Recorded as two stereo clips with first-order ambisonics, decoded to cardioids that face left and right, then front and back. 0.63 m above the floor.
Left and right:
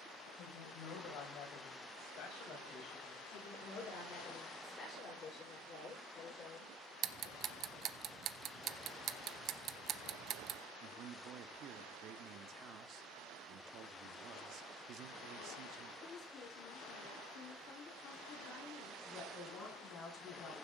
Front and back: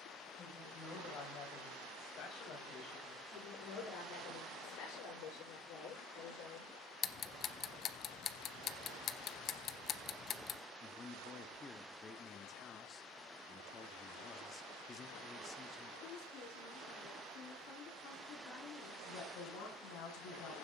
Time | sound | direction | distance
0.3 | a woman speaking | 55° left | 3.5 m
3.3 | a woman speaking | 25° left | 9 m
7.0 | ticking | 50° right | 0.7 m
10.8 | a man speaking | 65° right | 0.8 m
16.0 | a woman speaking | 35° left | 8 m
19.1 | a woman speaking | 25° left | 6 m